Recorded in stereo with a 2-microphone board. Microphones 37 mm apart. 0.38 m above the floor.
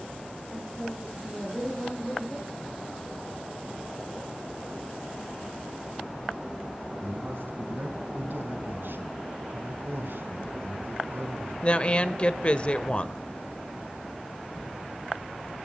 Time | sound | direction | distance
0.5 | a woman speaking | 25° left (ahead or behind) | 8 m
7.0 | a man speaking | 70° right (ahead or behind) | 4.5 m
11.6 | a woman speaking | 30° left (ahead or behind) | 1.1 m